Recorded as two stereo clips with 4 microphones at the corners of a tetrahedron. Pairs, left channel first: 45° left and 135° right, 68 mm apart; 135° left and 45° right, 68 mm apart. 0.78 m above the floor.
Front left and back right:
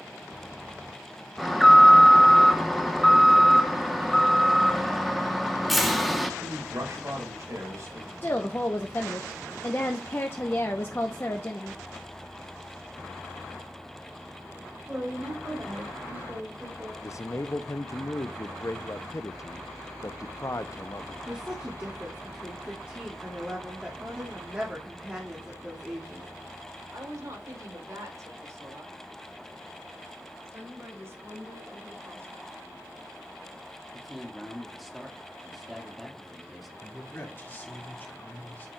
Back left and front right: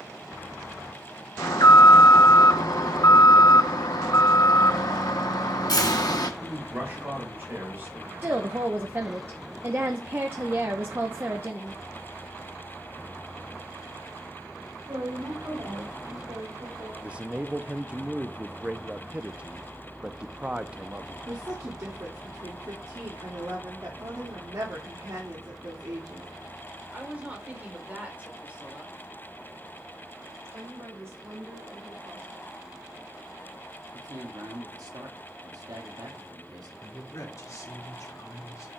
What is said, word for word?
Still, the hall was effeminate, and Anne's père talière was called Sarah Dinning. This enabled him to move with great rapidity, but deprived him of it. There's such a difference between fifteen and eleven that women were never companions at those ages. I was not thinking of that, said Priscilla. Everybody was wonderful. He came round with a start and staggered back a few days. I regret to see the Charles.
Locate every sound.
1.4 s an alarm: 135° left, 0.9 m
6.4 s a man speaking: 105° right, 5 m
8.2 s a woman speaking: 5° right, 0.7 m
14.9 s a woman speaking: 70° right, 3 m
17.0 s a man speaking: 25° left, 0.5 m
21.3 s a woman speaking: 70° right, 1.9 m
26.9 s a woman speaking: 110° right, 2.5 m
30.4 s a woman speaking: 90° right, 4.5 m
33.9 s a man speaking: 45° right, 1.7 m
36.8 s a man speaking: 100° left, 1.9 m